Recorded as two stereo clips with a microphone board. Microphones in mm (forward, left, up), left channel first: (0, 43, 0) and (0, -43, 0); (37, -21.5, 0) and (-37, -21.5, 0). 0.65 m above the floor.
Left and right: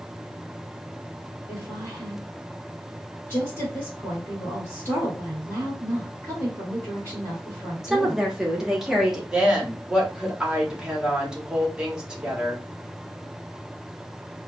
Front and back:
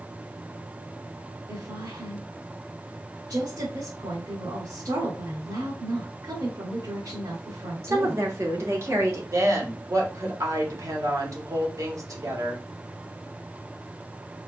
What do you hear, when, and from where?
1.5 s a woman speaking: 155° left, 2 m
7.8 s a woman speaking: 170° right, 1.2 m
9.3 s a woman speaking: 165° right, 1.3 m